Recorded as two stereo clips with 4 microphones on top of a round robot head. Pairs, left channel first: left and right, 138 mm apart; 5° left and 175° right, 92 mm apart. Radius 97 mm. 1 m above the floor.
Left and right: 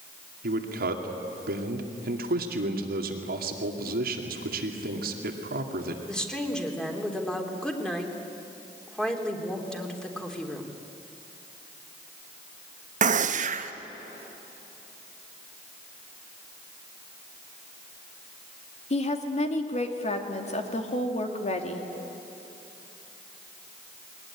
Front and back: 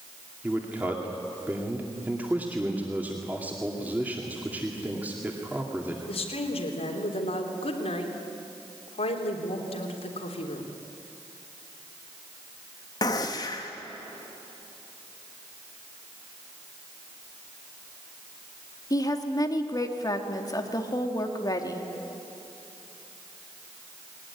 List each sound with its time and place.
0.4 s a man speaking: 100° right, 2.5 m
6.1 s a woman speaking: 5° left, 3 m
13.0 s a gunshot: 60° right, 0.9 m
18.9 s a woman speaking: 50° left, 2.5 m